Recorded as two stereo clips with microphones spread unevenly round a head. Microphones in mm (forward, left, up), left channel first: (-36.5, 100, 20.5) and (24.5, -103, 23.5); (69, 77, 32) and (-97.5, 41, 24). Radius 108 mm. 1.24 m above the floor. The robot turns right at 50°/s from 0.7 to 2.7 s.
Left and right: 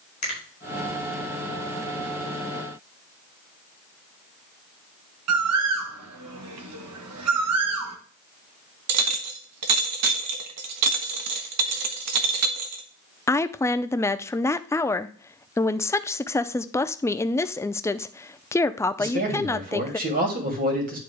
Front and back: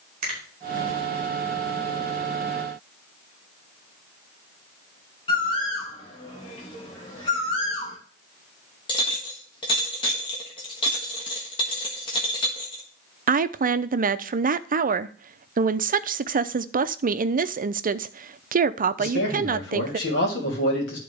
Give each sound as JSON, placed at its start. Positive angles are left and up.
{"t": 0.2, "sound": "a finger snap", "azimuth_deg": 165, "distance_m": 4.5}
{"t": 5.3, "sound": "a bird", "azimuth_deg": -55, "distance_m": 1.5}
{"t": 8.9, "sound": "a clink", "azimuth_deg": -55, "distance_m": 1.3}
{"t": 13.3, "sound": "a woman speaking", "azimuth_deg": 180, "distance_m": 0.5}
{"t": 19.0, "sound": "a man speaking", "azimuth_deg": -20, "distance_m": 3.0}